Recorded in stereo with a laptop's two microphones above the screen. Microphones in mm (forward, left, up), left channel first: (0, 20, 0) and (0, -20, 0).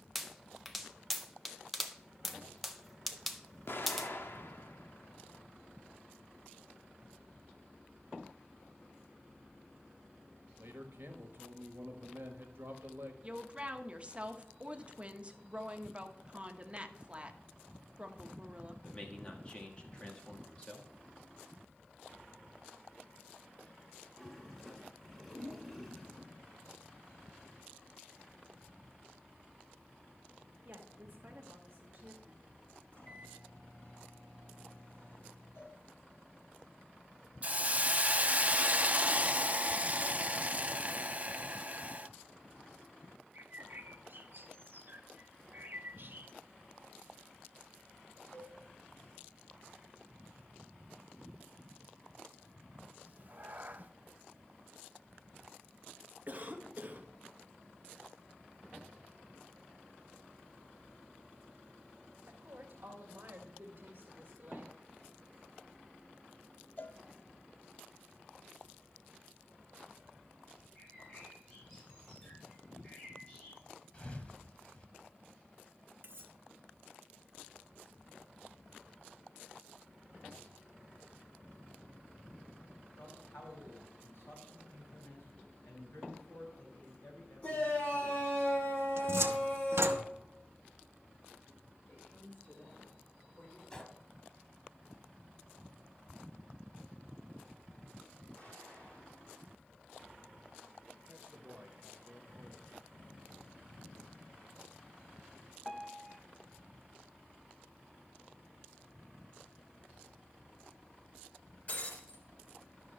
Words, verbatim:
Later, Campbell told me one of the men had dropped a leg. You'll drown yourself or the twins rowing about the pond in that flat, grumbled Marilla. May he not change and transform himself? Yes, in spite of all this enchantment. All admire the good taste of this delay.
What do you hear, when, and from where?
0.1 s a pop: centre (ahead or behind), 0.9 m
3.7 s an explosion: 65° left (ahead or behind), 0.9 m
10.6 s a man speaking: 60° right (ahead or behind), 1.6 m
13.2 s a woman speaking: 30° right (ahead or behind), 1.1 m
18.8 s a man speaking: 25° left (ahead or behind), 1.3 m
24.2 s a toilet flushing: 10° left (ahead or behind), 3 m
30.6 s a woman speaking: 50° right (ahead or behind), 1.1 m
32.9 s a microwave: 35° left (ahead or behind), 4.5 m
35.5 s a cowbell: 65° left (ahead or behind), 5.5 m
37.4 s a hiss: 35° right (ahead or behind), 0.5 m
43.3 s a bird: 55° right (ahead or behind), 0.6 m
48.3 s a cowbell: 45° left (ahead or behind), 1.1 m
53.0 s a cat meowing: 40° right (ahead or behind), 0.7 m
56.3 s a cough: 40° right (ahead or behind), 1.3 m
62.3 s a woman speaking: 60° right (ahead or behind), 1.8 m
66.8 s a cowbell: 45° left (ahead or behind), 0.7 m
70.8 s a bird: 30° left (ahead or behind), 5 m
73.9 s a thud: 30° left (ahead or behind), 1.1 m
76.0 s cutlery clinking: 60° right (ahead or behind), 0.7 m
83.0 s a man speaking: 85° left, 4.5 m
87.4 s a shout: 40° left (ahead or behind), 2.5 m
89.0 s a cupboard door: 75° right (ahead or behind), 0.9 m
91.9 s a woman speaking: 40° left (ahead or behind), 5 m
93.7 s a gunshot: 20° left (ahead or behind), 0.9 m
98.3 s an explosion: 35° left (ahead or behind), 2.5 m
101.1 s a man speaking: 30° right (ahead or behind), 0.9 m
105.7 s a piano: centre (ahead or behind), 0.8 m
111.7 s breaking glass: 40° left (ahead or behind), 4 m